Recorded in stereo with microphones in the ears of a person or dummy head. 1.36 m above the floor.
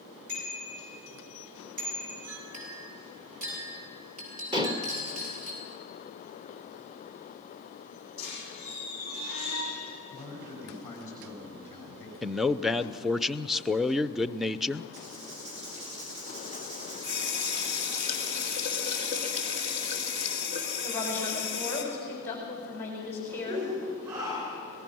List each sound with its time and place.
0.3 s a bicycle bell: 75° right (ahead or behind), 8.5 m; by 2.2 s 65° right (ahead or behind), 6.5 m
2.3 s a clink: 85° right, 6.5 m
4.5 s dishes clattering: 20° right (ahead or behind), 1.2 m
8.2 s a squeak: 55° right (ahead or behind), 9.5 m
10.1 s a man speaking: 10° left (ahead or behind), 6.5 m
12.2 s a man speaking: 5° left (ahead or behind), 0.6 m
14.9 s writing: 60° right (ahead or behind), 10 m
17.0 s a running tap: 45° right (ahead or behind), 2.5 m
20.8 s a woman speaking: 5° left (ahead or behind), 6.5 m
23.4 s a shout: 20° right (ahead or behind), 6 m